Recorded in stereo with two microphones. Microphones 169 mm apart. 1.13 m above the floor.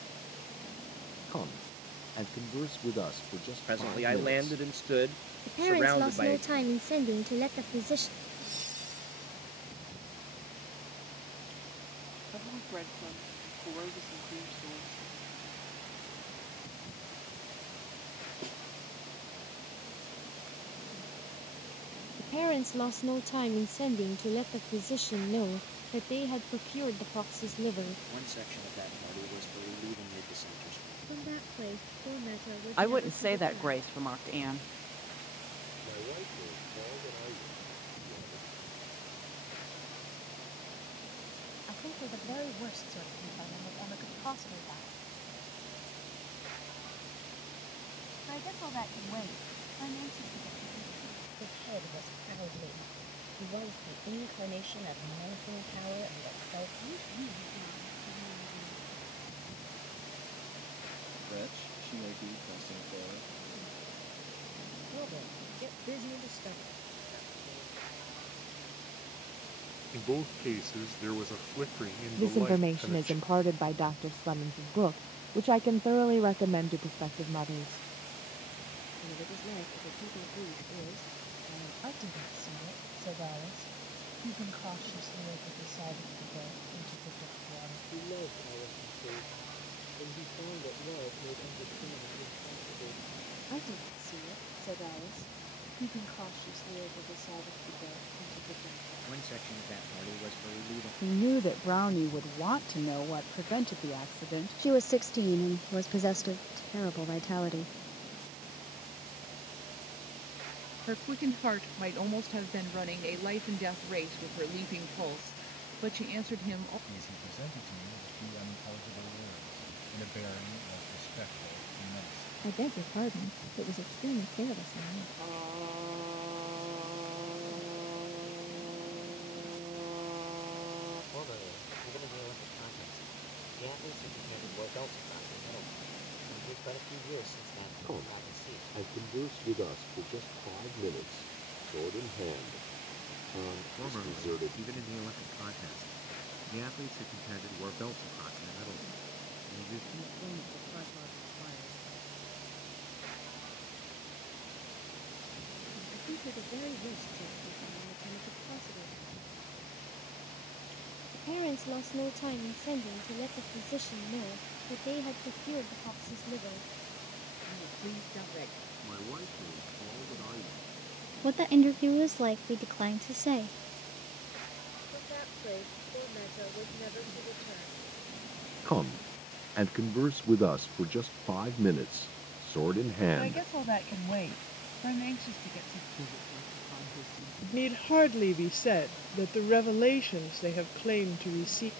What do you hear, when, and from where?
1.3 s a man speaking: 30° left (ahead or behind)
3.7 s a man speaking: 75° right (ahead or behind)
5.5 s a woman speaking: 80° right
8.2 s laughter: 50° right (ahead or behind)
12.3 s a woman speaking: 5° right (ahead or behind)
18.4 s a snare drum: 55° right (ahead or behind)
22.2 s a woman speaking: 35° left (ahead or behind)
28.1 s a man speaking: 70° right (ahead or behind)
31.1 s a woman speaking: 50° right (ahead or behind)
32.8 s a woman speaking: 10° right (ahead or behind)
35.8 s a man speaking: 65° right (ahead or behind)
41.7 s a woman speaking: 20° left (ahead or behind)
48.3 s a woman speaking: 20° left (ahead or behind)
51.4 s a woman speaking: 50° right (ahead or behind)
56.8 s a woman speaking: 80° right
61.2 s a man speaking: 75° right (ahead or behind)
64.9 s a man speaking: 55° right (ahead or behind)
69.9 s a man speaking: 5° right (ahead or behind)
72.2 s a woman speaking: 35° right (ahead or behind)
79.0 s a woman speaking: 45° left (ahead or behind)
81.8 s a woman speaking: 25° right (ahead or behind)
87.9 s a man speaking: 50° left (ahead or behind)
93.5 s a woman speaking: 25° left (ahead or behind)
99.0 s a man speaking: 5° left (ahead or behind)
101.0 s a woman speaking: 30° left (ahead or behind)
104.6 s a woman speaking: 20° left (ahead or behind)
110.9 s a woman speaking: 65° right (ahead or behind)
116.9 s a man speaking: 85° left
122.4 s a woman speaking: 55° left (ahead or behind)
125.2 s a trumpet: 35° right (ahead or behind)
131.1 s a man speaking: 35° left (ahead or behind)
137.8 s a man speaking: 40° right (ahead or behind)
143.8 s a man speaking: 15° right (ahead or behind)
149.9 s a man speaking: 20° right (ahead or behind)
155.9 s a woman speaking: 45° left (ahead or behind)
161.1 s a woman speaking: 40° left (ahead or behind)
167.5 s a woman speaking: 75° left (ahead or behind)
168.8 s a man speaking: 15° right (ahead or behind)
171.2 s a woman speaking: 45° right (ahead or behind)
174.9 s a woman speaking: 75° left (ahead or behind)
178.7 s a man speaking: 10° right (ahead or behind)
183.2 s a woman speaking: 55° left (ahead or behind)
186.0 s a woman speaking: 30° right (ahead or behind)
187.4 s a woman speaking: 55° left (ahead or behind)